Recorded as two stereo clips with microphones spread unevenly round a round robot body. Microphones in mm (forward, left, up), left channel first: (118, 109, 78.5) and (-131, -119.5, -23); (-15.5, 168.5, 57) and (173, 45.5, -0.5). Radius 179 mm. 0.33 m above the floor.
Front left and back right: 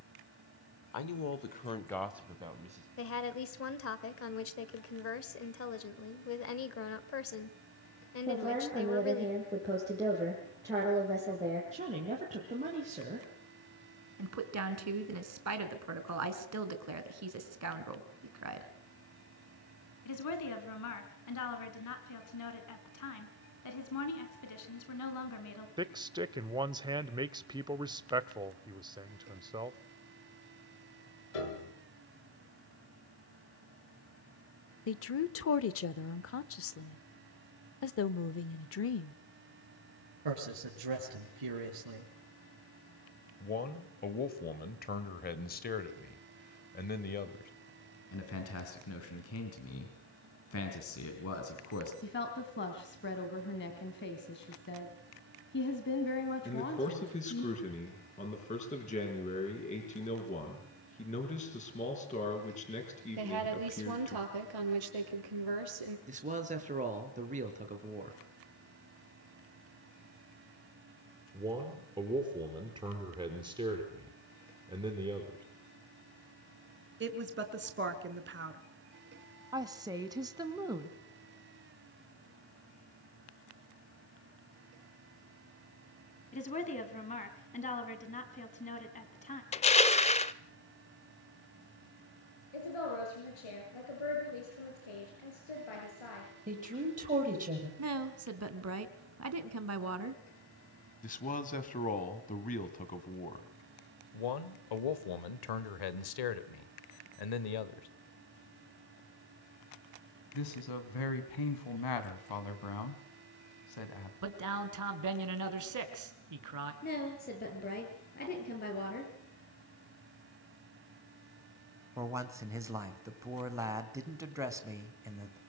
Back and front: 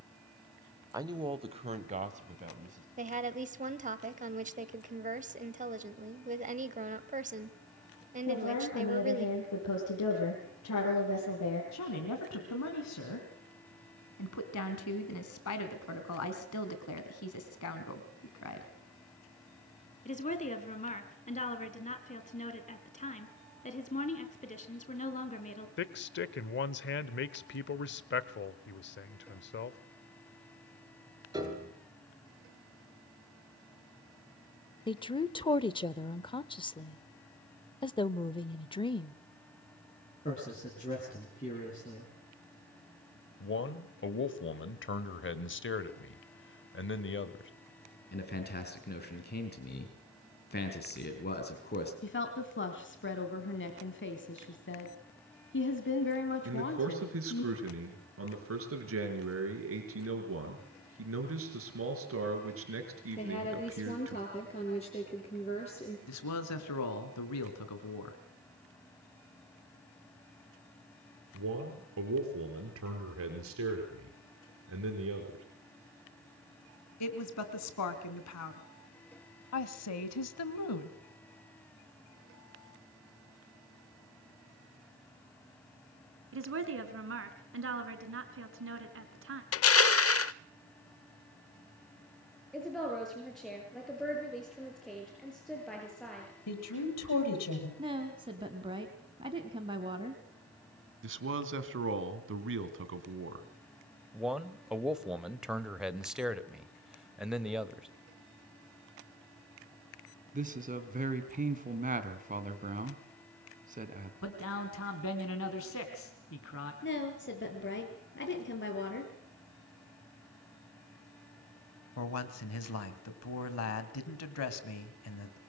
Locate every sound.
0.9 s a man speaking: 15° left, 1.8 m; by 2.9 s 80° right, 3 m
3.0 s a woman speaking: 15° right, 2 m
8.3 s a woman speaking: 145° left, 8 m
11.7 s a woman speaking: 160° left, 4.5 m
14.2 s a woman speaking: 170° right, 3.5 m
20.1 s a woman speaking: 85° left, 4.5 m
25.8 s a man speaking: straight behind, 1.0 m
31.3 s a piano: 35° left, 6.5 m
34.9 s a woman speaking: 75° left, 1.1 m
40.2 s a man speaking: 140° right, 5 m
43.4 s a man speaking: 115° left, 2.5 m
48.1 s a man speaking: 100° left, 4.5 m
52.0 s a woman speaking: 105° left, 3 m
56.5 s a man speaking: 30° right, 5.5 m
63.2 s a woman speaking: 140° right, 6 m
66.1 s a man speaking: 160° left, 4 m
71.3 s a man speaking: 60° right, 5 m
77.0 s a woman speaking: 170° left, 3.5 m
79.5 s a woman speaking: 150° left, 2.5 m
86.3 s a woman speaking: 30° right, 4 m
89.5 s crushing: 125° left, 0.6 m
92.5 s a woman speaking: 55° left, 8 m
96.5 s a woman speaking: 155° left, 9 m
97.8 s a woman speaking: 100° right, 2.5 m
101.0 s a man speaking: 30° right, 2.5 m
104.1 s a man speaking: 40° left, 1.9 m
110.3 s a man speaking: 15° left, 3.5 m
114.2 s a man speaking: 160° right, 3.5 m
116.8 s a woman speaking: 110° left, 8.5 m
122.0 s a man speaking: 150° left, 3 m